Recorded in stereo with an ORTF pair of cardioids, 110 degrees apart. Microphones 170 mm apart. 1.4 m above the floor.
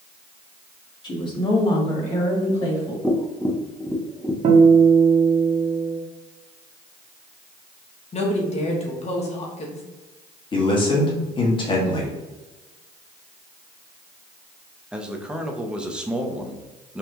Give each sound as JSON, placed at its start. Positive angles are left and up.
{"t": 1.0, "sound": "a woman speaking", "azimuth_deg": 25, "distance_m": 1.5}
{"t": 3.0, "sound": "tapping", "azimuth_deg": 5, "distance_m": 0.7}
{"t": 4.4, "sound": "a guitar", "azimuth_deg": -40, "distance_m": 1.0}
{"t": 8.1, "sound": "a woman speaking", "azimuth_deg": 40, "distance_m": 1.4}
{"t": 10.5, "sound": "a man speaking", "azimuth_deg": 30, "distance_m": 1.6}
{"t": 14.9, "sound": "a man speaking", "azimuth_deg": -5, "distance_m": 0.8}